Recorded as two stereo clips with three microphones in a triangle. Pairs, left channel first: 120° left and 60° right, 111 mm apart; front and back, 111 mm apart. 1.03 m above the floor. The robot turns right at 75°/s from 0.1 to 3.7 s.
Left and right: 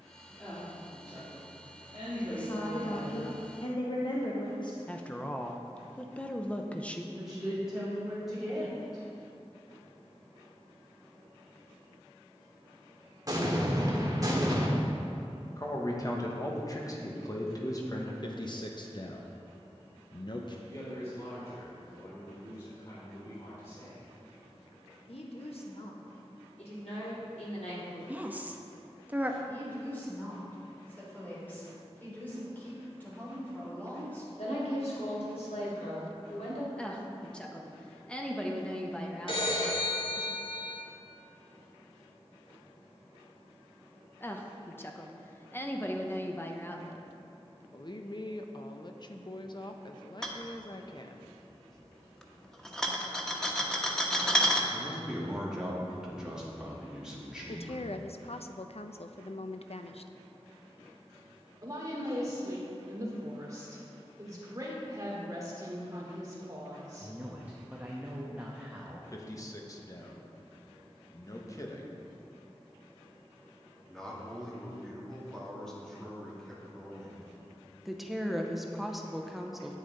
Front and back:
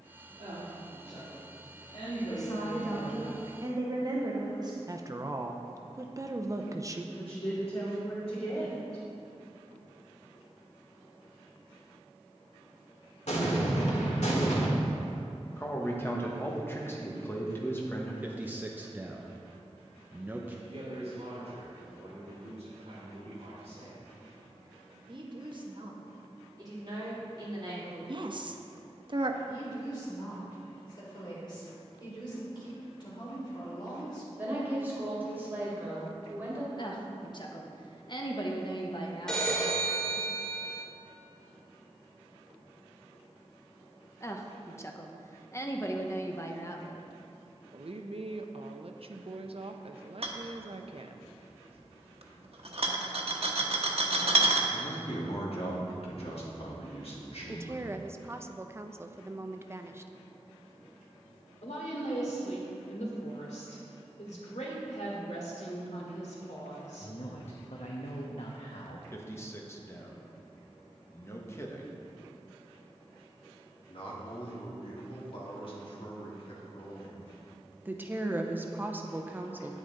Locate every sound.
0.4 s a woman speaking: 160° right, 2 m; by 3.3 s 60° left, 2 m
2.3 s a woman speaking: 40° left, 1.0 m; by 4.8 s 145° left, 1.0 m
4.9 s a woman speaking: 175° right, 0.6 m
7.2 s a woman speaking: 25° left, 3 m
13.3 s an explosion: 5° right, 1.7 m
15.6 s a man speaking: 70° left, 1.1 m
18.2 s a man speaking: 115° left, 0.7 m
20.7 s a man speaking: 155° left, 3.5 m
25.1 s a woman speaking: 140° left, 1.2 m
26.6 s a woman speaking: 130° left, 3.5 m
28.1 s a woman speaking: 135° right, 0.8 m
29.5 s a woman speaking: 50° left, 3.5 m
34.4 s a woman speaking: 110° left, 3.5 m
36.8 s a woman speaking: 40° left, 1.2 m
39.3 s a phone ringing: 85° left, 2.0 m
44.2 s a woman speaking: 55° left, 0.9 m
47.7 s a woman speaking: 160° left, 0.6 m
50.2 s a rattle: 155° right, 0.9 m
54.7 s a man speaking: 25° left, 2 m
57.5 s a woman speaking: 115° left, 0.5 m
61.6 s a woman speaking: straight ahead, 2.5 m
67.0 s a man speaking: 15° left, 1.0 m
69.1 s a man speaking: 65° left, 1.2 m
73.9 s a man speaking: 35° left, 2 m
77.8 s a woman speaking: 145° right, 0.7 m